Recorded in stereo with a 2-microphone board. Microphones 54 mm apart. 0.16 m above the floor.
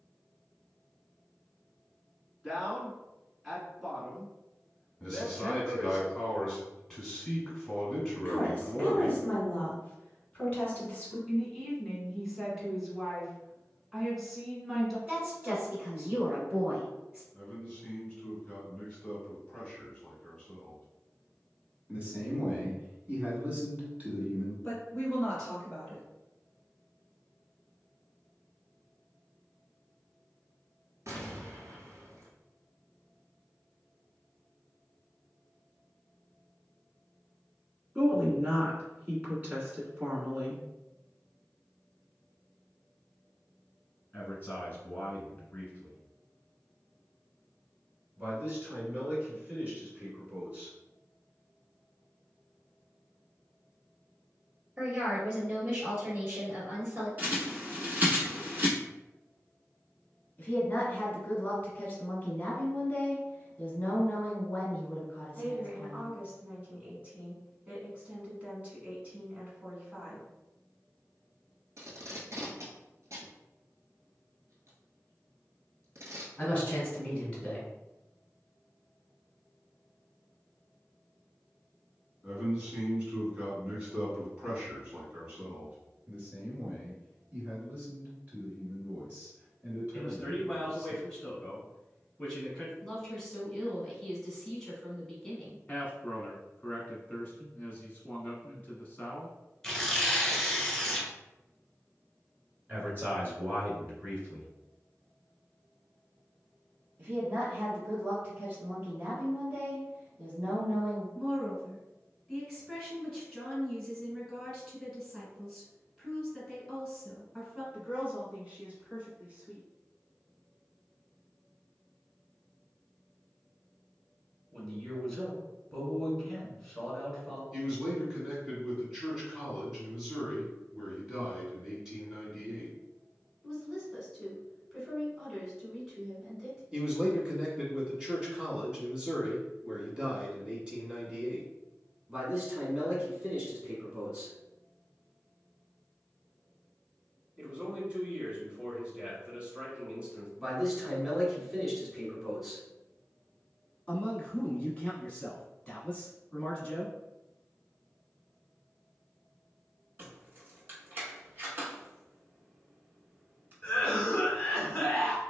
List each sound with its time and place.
2.4 s a man speaking: 5° right (ahead or behind), 1.7 m
5.0 s a man speaking: 10° left (ahead or behind), 1.5 m
8.2 s a woman speaking: 25° left (ahead or behind), 1.4 m
11.3 s a woman speaking: 5° right (ahead or behind), 1.3 m
15.1 s a woman speaking: 35° right (ahead or behind), 1.8 m
17.3 s a man speaking: 10° left (ahead or behind), 1.7 m
21.9 s a man speaking: 25° right (ahead or behind), 1.1 m
24.6 s a woman speaking: 10° left (ahead or behind), 1.1 m
31.1 s an explosion: 65° right (ahead or behind), 1.1 m
38.0 s a woman speaking: 30° right (ahead or behind), 1.5 m
44.1 s a man speaking: 30° left (ahead or behind), 1.7 m
48.2 s a man speaking: 25° right (ahead or behind), 1.8 m
54.8 s a woman speaking: 30° right (ahead or behind), 1.6 m
57.2 s a bird: 35° right (ahead or behind), 1.2 m
60.4 s a woman speaking: 25° left (ahead or behind), 1.5 m
65.4 s a woman speaking: 25° right (ahead or behind), 1.3 m
71.8 s tape being pulled: 65° right (ahead or behind), 1.2 m
76.4 s a man speaking: 20° left (ahead or behind), 1.3 m
82.2 s a man speaking: 20° right (ahead or behind), 1.0 m
86.1 s a man speaking: 30° right (ahead or behind), 1.8 m
89.9 s a man speaking: 10° left (ahead or behind), 1.6 m
92.8 s a woman speaking: 10° left (ahead or behind), 1.1 m
95.7 s a man speaking: 30° left (ahead or behind), 1.2 m
99.6 s tearing paper: 10° left (ahead or behind), 0.8 m
102.7 s a man speaking: 35° right (ahead or behind), 1.9 m
107.0 s a woman speaking: 35° right (ahead or behind), 1.3 m
111.2 s a woman speaking: 5° right (ahead or behind), 1.7 m
117.7 s a woman speaking: 25° right (ahead or behind), 1.5 m
124.5 s a man speaking: 5° left (ahead or behind), 1.2 m
127.5 s a man speaking: 10° right (ahead or behind), 1.7 m
133.4 s a woman speaking: 5° right (ahead or behind), 1.5 m
136.7 s a man speaking: 15° right (ahead or behind), 1.1 m
142.1 s a man speaking: 15° right (ahead or behind), 1.5 m
147.4 s a man speaking: 20° right (ahead or behind), 1.1 m
150.4 s a man speaking: centre (ahead or behind), 1.1 m
153.9 s a man speaking: 20° left (ahead or behind), 1.2 m
160.0 s keys jangling: 40° right (ahead or behind), 1.2 m
163.6 s a cough: 15° left (ahead or behind), 1.1 m